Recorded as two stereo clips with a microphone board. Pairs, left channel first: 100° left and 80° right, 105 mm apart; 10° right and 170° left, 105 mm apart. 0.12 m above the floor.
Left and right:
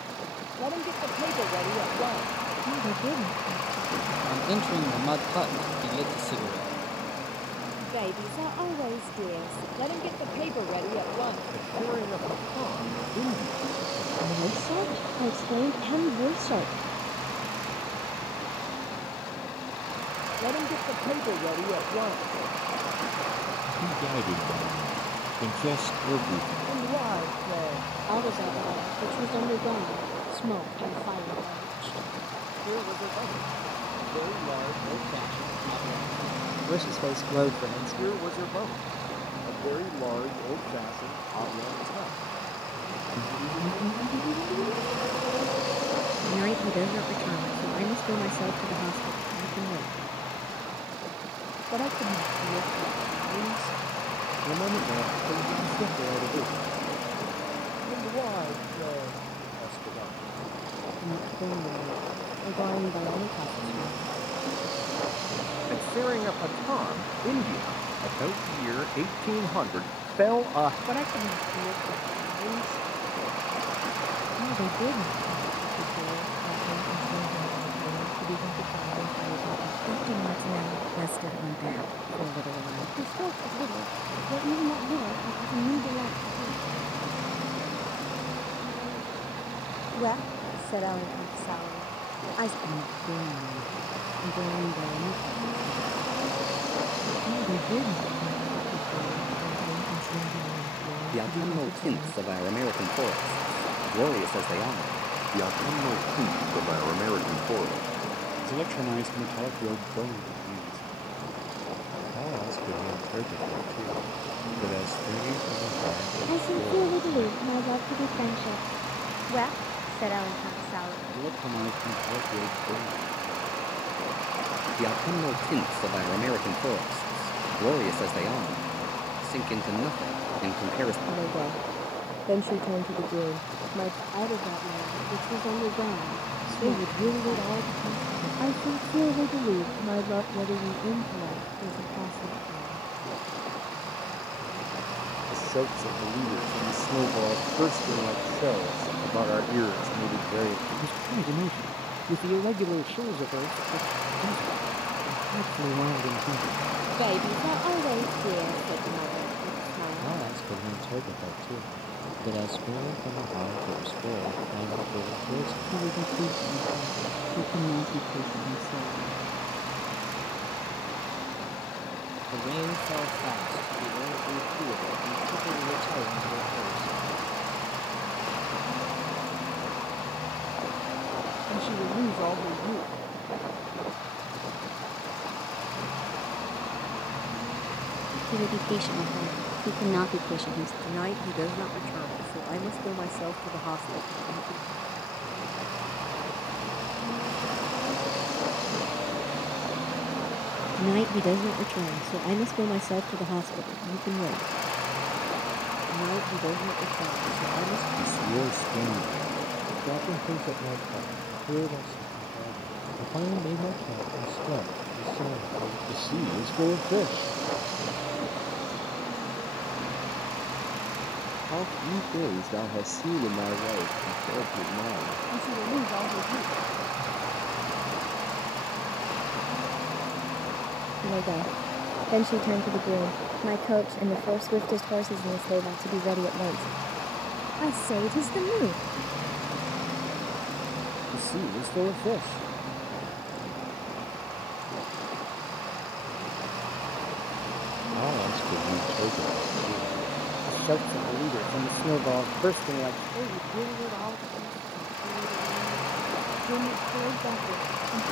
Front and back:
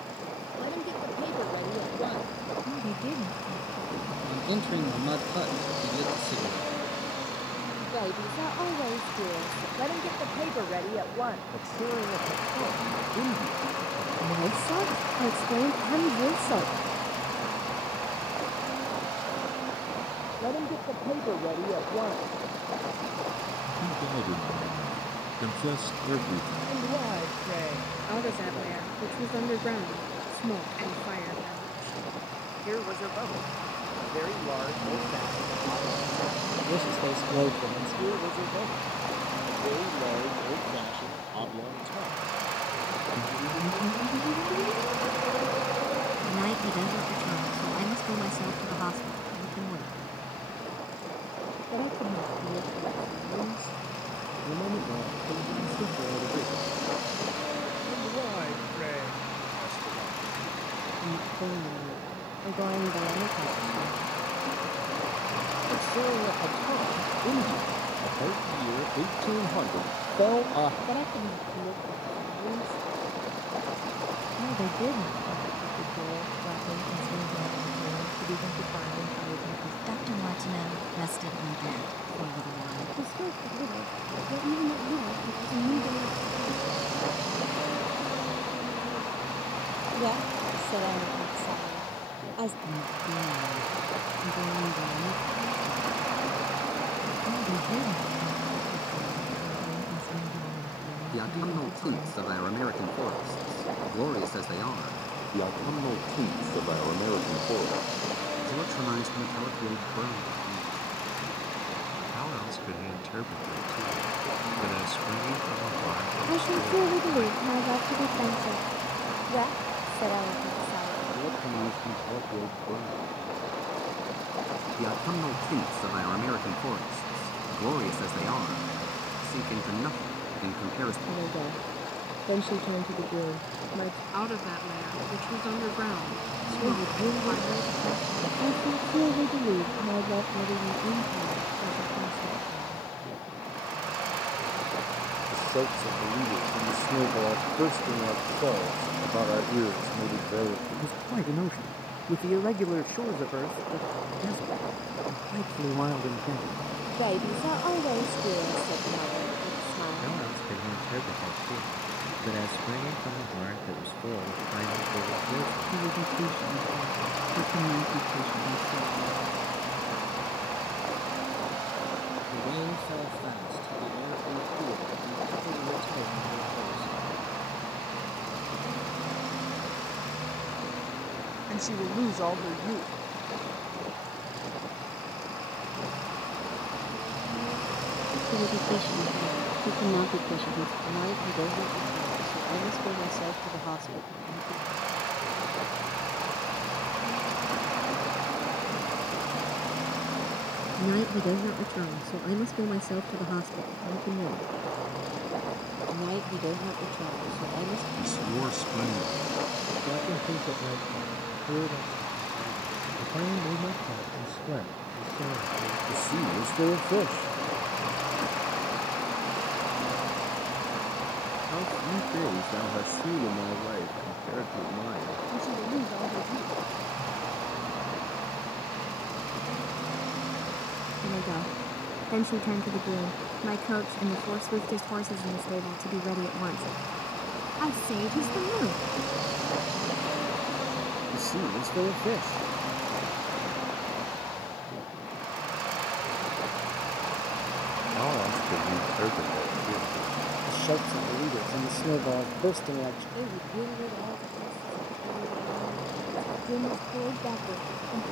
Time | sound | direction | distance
0.6 | a woman speaking | 25° right | ?
2.6 | a woman speaking | 50° left | ?
4.2 | a man speaking | 170° right | ?
7.8 | a woman speaking | 65° right | ?
9.8 | a woman speaking | 105° left | ?
11.5 | a man speaking | 45° left | ?
14.2 | a woman speaking | 75° right | ?
20.4 | a woman speaking | 70° right | ?
23.8 | a man speaking | 175° right | ?
26.7 | a man speaking | 125° right | ?
28.1 | a woman speaking | 80° right | ?
32.6 | a man speaking | 100° right | ?
36.7 | a man speaking | 165° right | ?
38.0 | a man speaking | 145° left | ?
43.2 | a whoosh | 55° left | ?
46.2 | a woman speaking | 50° left | ?
51.7 | a woman speaking | 15° left | ?
54.4 | a man speaking | 45° left | ?
57.9 | a man speaking | 80° left | ?
61.0 | a woman speaking | 140° left | ?
65.7 | a man speaking | 5° right | ?
70.9 | a woman speaking | straight ahead | ?
74.4 | a woman speaking | 70° left | ?
79.9 | a woman speaking | 85° right | ?
83.0 | a woman speaking | 160° right | ?
90.0 | a woman speaking | 145° left | ?
92.6 | a woman speaking | 25° right | ?
97.3 | a woman speaking | 20° left | ?
101.1 | a man speaking | 25° right | ?
105.3 | a man speaking | 25° right | ?
108.4 | a man speaking | straight behind | ?
112.1 | a man speaking | 75° left | ?
116.3 | a woman speaking | 110° left | ?
119.3 | a woman speaking | 35° left | ?
121.1 | a man speaking | 50° right | ?
124.8 | a man speaking | 165° right | ?
131.1 | a woman speaking | 15° right | ?
134.1 | a woman speaking | 90° left | ?
136.6 | a woman speaking | 30° left | ?
138.4 | a woman speaking | 150° right | ?
140.3 | a woman speaking | 15° right | ?
145.3 | a man speaking | 130° right | ?
150.7 | a man speaking | 85° right | ?
156.9 | a woman speaking | 50° right | ?
160.0 | a man speaking | 75° right | ?
165.7 | a woman speaking | 155° left | ?
172.3 | a man speaking | 170° right | ?
181.5 | a woman speaking | 80° left | ?
188.3 | a woman speaking | 10° left | ?
190.8 | a woman speaking | 35° left | ?
200.8 | a woman speaking | 15° left | ?
205.9 | a woman speaking | 130° left | ?
208.0 | a man speaking | 100° left | ?
209.8 | a man speaking | 90° left | ?
215.9 | a man speaking | 40° right | ?
221.5 | a man speaking | 55° left | ?
225.3 | a woman speaking | 40° left | ?
231.0 | a woman speaking | 60° right | ?
237.6 | a woman speaking | 60° left | ?
241.1 | a man speaking | 140° right | ?
247.9 | a man speaking | 75° right | ?
250.5 | a man speaking | 30° left | ?
253.2 | a woman speaking | 155° right | ?
256.4 | a woman speaking | 75° right | ?